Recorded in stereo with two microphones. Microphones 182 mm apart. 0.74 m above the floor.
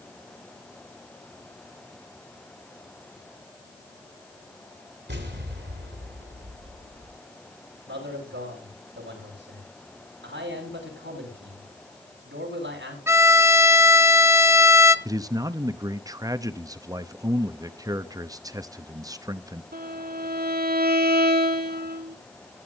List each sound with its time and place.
5.1 s an explosion: 65° right (ahead or behind), 2.5 m
7.9 s a man speaking: 70° right (ahead or behind), 7.5 m
13.1 s a violin: 15° right (ahead or behind), 0.7 m
15.1 s a man speaking: 20° right (ahead or behind), 0.6 m
19.7 s a violin: 55° right (ahead or behind), 1.0 m